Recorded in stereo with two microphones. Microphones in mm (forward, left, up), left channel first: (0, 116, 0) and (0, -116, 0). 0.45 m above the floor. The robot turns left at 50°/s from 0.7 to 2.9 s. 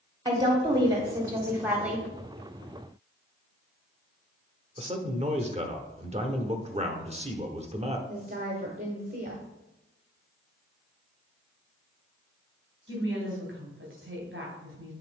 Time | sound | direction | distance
0.2 | a woman speaking | 20° right (ahead or behind) | 1.3 m
4.8 | a man speaking | 30° right (ahead or behind) | 0.9 m
8.1 | a woman speaking | 50° right (ahead or behind) | 1.3 m
12.9 | a woman speaking | 60° right (ahead or behind) | 2.5 m